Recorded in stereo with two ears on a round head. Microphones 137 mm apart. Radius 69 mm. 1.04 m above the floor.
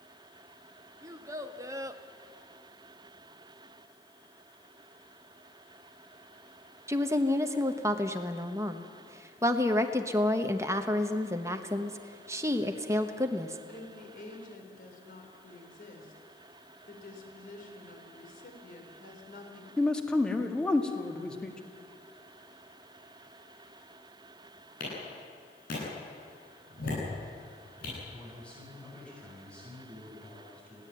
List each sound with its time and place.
1.0 s a child speaking: 25° right (ahead or behind), 2 m; by 2.0 s 20° right (ahead or behind), 0.7 m
6.9 s a woman speaking: 20° right (ahead or behind), 1.2 m
13.7 s a woman speaking: 60° left (ahead or behind), 4.5 m
19.8 s a man speaking: 5° left (ahead or behind), 1.7 m
24.8 s a clap: 70° left (ahead or behind), 10 m
28.1 s a man speaking: 10° left (ahead or behind), 8 m